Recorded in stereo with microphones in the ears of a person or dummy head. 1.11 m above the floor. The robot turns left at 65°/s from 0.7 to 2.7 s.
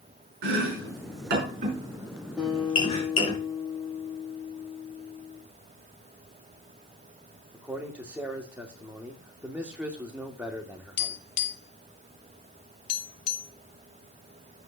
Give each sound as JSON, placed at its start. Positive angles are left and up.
{"t": 0.4, "sound": "chopping", "side_deg": -75, "distance_m": 3.5}
{"t": 2.4, "sound": "a guitar", "side_deg": 0, "distance_m": 7.5}
{"t": 7.5, "sound": "a man speaking", "side_deg": -10, "distance_m": 2.5}
{"t": 11.0, "sound": "tapping", "side_deg": 50, "distance_m": 1.9}